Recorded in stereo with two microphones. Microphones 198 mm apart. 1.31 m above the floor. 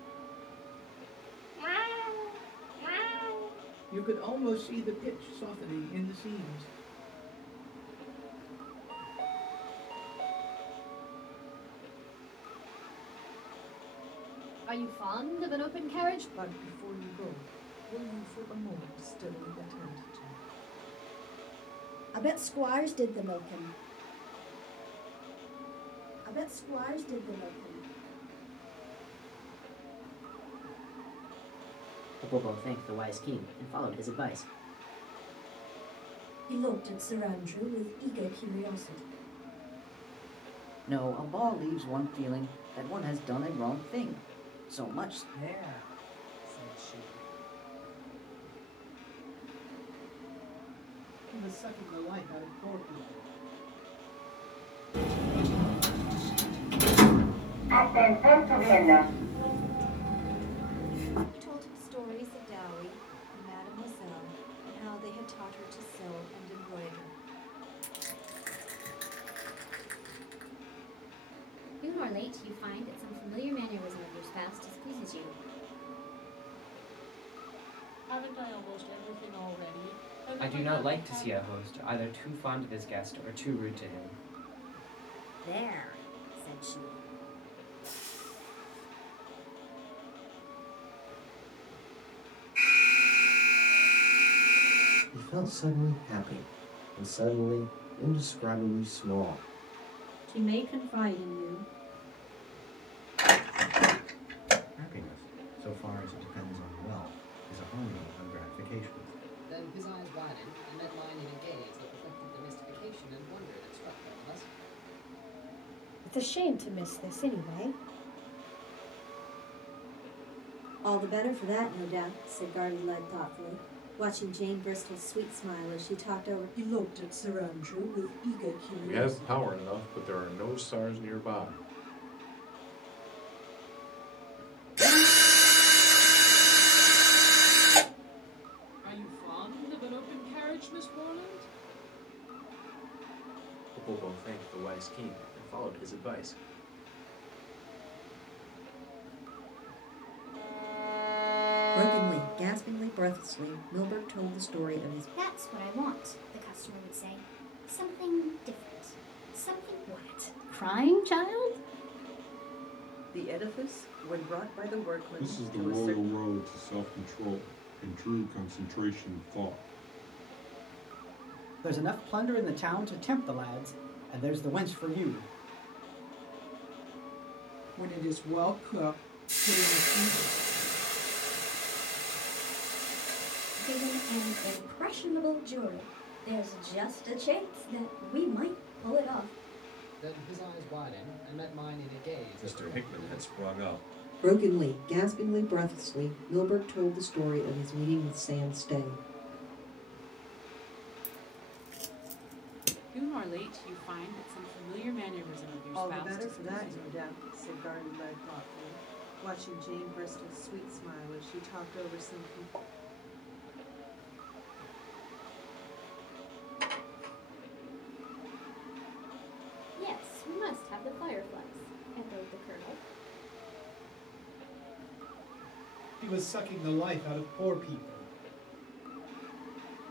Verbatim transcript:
You could almost see the pitch softening in the seams. Are you fond of an open carriage? But before you go, will you for a moment steadily attend to me? I bet Squires did the milking. I bet Squires did the milking. Bobo thanked the wise king and followed his advice. He looked at Sir Andrew with eager curiosity. No, a ball leaves one feeling that one has done a wrong thing. So much. There, said she. He was sucking the life out of poor people. Attention to Vienna. He told him stories of Dowie and Mademoiselle and how they had taught her to sew and embroider. Soon or late, you find that some familiar mannerism of yours fast displeases you. Haven't I almost everything already? I do not like to see a host either too fond of his guest or too rude to him. There, said she. He felt suddenly happy and suddenly indescribably small. He may confide in you. Happiness, so far as it depends on wealth, is a harmony of gratifications. Then his eyes widened and met mine in a gaze that reflected the mystification and wonder that struck both of us. It's a shame to miss this anyway. All the better for that, no doubt, said Garvey Led thoughtfully, watching Jane Bristol's sweet smile as she talked over. He looked at Sir Andrew with eager curiosity. We have power enough, but there are no stars nearby. Are you fond of an open carriage, Miss Borland? Popopo thanked the wise king and followed his advice. Brokenly, gaspingly, breathlessly, Milburgh told the story of his... That's what I want, the customer would say. Something different. Something what? Crying child? The edifice, when brought by the workmen... This is the royal certain... road to self-control and true concentration of thought. There's enough plunder in the town to tempt the lads, and there's the wench for you. When it is well cooked, put in the freezer. An impressionable jury. There's just a chance that we might pull it off. Then his eyes widened and met mine in a gaze. Mister Hickman had sprung up. Brokenly, gaspingly, breathlessly, Milburgh told the story of his meeting with Sam Stay. Soon or late, you find that some familiar mannerism of your All spouse... All the better for that, no doubt, said Garvey Led thoughtfully, watching Jane Bristol's sweet smile as she talked over something. Must have the fireflies, echoed the colonel. He was sucking the life out of poor people.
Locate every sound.
1.6 s a cat meowing: 5° right (ahead or behind), 1.1 m; by 3.7 s 50° right (ahead or behind), 1.4 m
3.9 s a man speaking: 5° right (ahead or behind), 1.2 m
8.9 s a chime: 40° right (ahead or behind), 1.3 m
14.7 s a woman speaking: 15° right (ahead or behind), 1.3 m
16.4 s a woman speaking: 5° left (ahead or behind), 0.9 m
22.1 s a woman speaking: 40° right (ahead or behind), 0.6 m
26.2 s a woman speaking: 65° right (ahead or behind), 1.1 m
32.2 s a man speaking: 5° left (ahead or behind), 1.4 m
36.5 s a woman speaking: 40° right (ahead or behind), 2 m
40.9 s a man speaking: 5° right (ahead or behind), 0.7 m
45.3 s a woman speaking: 40° right (ahead or behind), 2.5 m
51.3 s a man speaking: 60° right (ahead or behind), 0.8 m
54.9 s a sliding door: 70° right (ahead or behind), 1.3 m
61.3 s a woman speaking: 5° left (ahead or behind), 0.9 m
67.8 s crushing: 75° right (ahead or behind), 0.9 m
71.8 s a woman speaking: 50° right (ahead or behind), 1.0 m
78.1 s a woman speaking: 25° left (ahead or behind), 0.6 m
80.4 s a man speaking: 25° right (ahead or behind), 1.2 m
85.4 s a woman speaking: 60° left (ahead or behind), 0.6 m
87.8 s frying: 10° left (ahead or behind), 1.7 m
92.5 s an alarm: 45° right (ahead or behind), 2 m
95.1 s a man speaking: 35° right (ahead or behind), 2 m
100.3 s a woman speaking: 35° right (ahead or behind), 2 m
103.2 s crumpling: 45° right (ahead or behind), 2 m
104.8 s a man speaking: 10° left (ahead or behind), 1.8 m
109.5 s a man speaking: 55° right (ahead or behind), 1.6 m
116.0 s a woman speaking: 35° left (ahead or behind), 0.5 m
120.8 s a woman speaking: 30° right (ahead or behind), 1.6 m
126.6 s a woman speaking: 50° right (ahead or behind), 1.3 m
128.8 s a man speaking: centre (ahead or behind), 1.0 m
134.8 s a drill: 15° right (ahead or behind), 0.6 m
138.8 s a woman speaking: 75° right (ahead or behind), 1.1 m
143.8 s a man speaking: centre (ahead or behind), 1.0 m
150.4 s a violin: 15° right (ahead or behind), 0.7 m
151.8 s a woman speaking: 60° right (ahead or behind), 0.5 m
155.2 s a woman speaking: 35° right (ahead or behind), 1.2 m
159.9 s a woman speaking: 10° left (ahead or behind), 0.7 m
163.1 s a woman speaking: 10° right (ahead or behind), 0.9 m
165.2 s a man speaking: 55° right (ahead or behind), 1.9 m
171.6 s a man speaking: 30° right (ahead or behind), 0.8 m
177.8 s a woman speaking: 65° right (ahead or behind), 1.1 m
179.3 s frying: 70° right (ahead or behind), 1.5 m
183.6 s a woman speaking: 50° right (ahead or behind), 1.6 m
190.0 s a man speaking: 45° right (ahead or behind), 2.0 m
192.4 s a man speaking: 60° right (ahead or behind), 1.0 m
194.2 s a woman speaking: 40° right (ahead or behind), 1.8 m
201.0 s scissors: 35° right (ahead or behind), 0.6 m
202.9 s a woman speaking: centre (ahead or behind), 0.8 m
205.8 s a woman speaking: 5° right (ahead or behind), 0.6 m
212.5 s a pop: 15° right (ahead or behind), 0.9 m
216.6 s dishes clattering: 45° right (ahead or behind), 0.7 m
219.8 s a woman speaking: 25° left (ahead or behind), 0.6 m
226.0 s a man speaking: 10° right (ahead or behind), 1.8 m